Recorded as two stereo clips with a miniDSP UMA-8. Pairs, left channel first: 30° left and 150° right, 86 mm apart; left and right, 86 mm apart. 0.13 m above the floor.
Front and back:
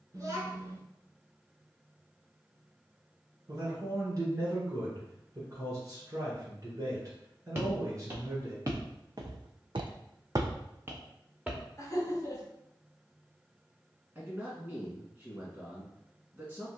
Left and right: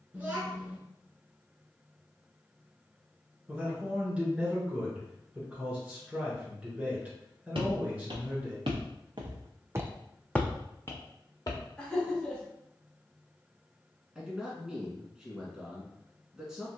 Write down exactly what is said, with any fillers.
For that horn did never good, but caused strife and debate, and always in her day. I do not mean, she went on, that some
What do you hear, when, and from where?
0.1 s a child speaking: 150° right, 0.8 m
3.5 s a man speaking: 160° right, 1.7 m
7.5 s footsteps: 85° right, 1.6 m; by 11.6 s 135° left, 1.2 m
11.8 s laughter: 20° left, 1.4 m
14.2 s a man speaking: 165° right, 1.1 m